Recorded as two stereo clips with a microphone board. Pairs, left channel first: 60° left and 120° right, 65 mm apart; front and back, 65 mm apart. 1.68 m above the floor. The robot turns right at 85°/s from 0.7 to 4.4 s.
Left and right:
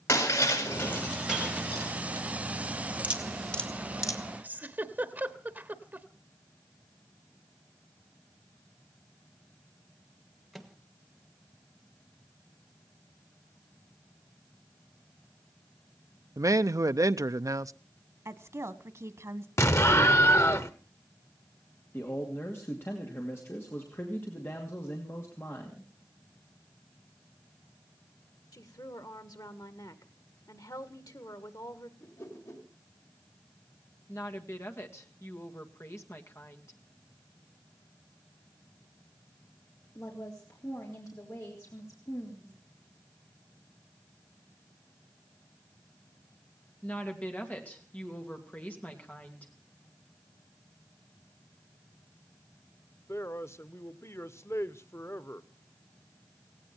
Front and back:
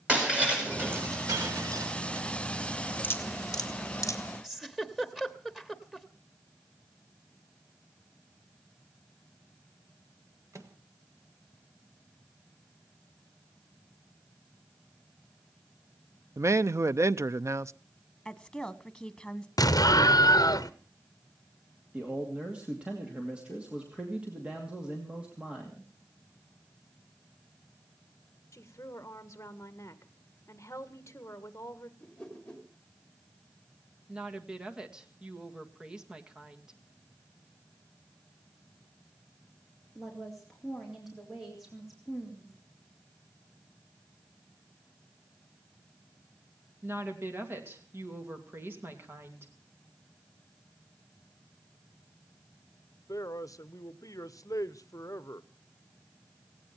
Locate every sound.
0.1 s breaking glass: 110° left, 6 m; by 2.3 s 120° right, 6 m
3.0 s dripping: 55° right, 1.7 m; by 4.2 s 40° left, 1.7 m
4.4 s a giggle: 100° right, 1.2 m
10.5 s a microwave: 150° left, 1.4 m
16.4 s a man speaking: 145° right, 0.5 m
18.2 s a woman speaking: 85° right, 1.0 m
19.6 s an explosion: 20° left, 0.8 m
21.9 s a man speaking: 110° left, 2.5 m
28.5 s a woman speaking: 45° left, 1.7 m
32.0 s a whoosh: 75° left, 2.5 m
34.1 s a woman speaking: 105° left, 1.7 m
40.0 s a woman speaking: 95° left, 4 m
46.8 s a woman speaking: 125° left, 3 m
53.1 s a man speaking: 20° left, 0.8 m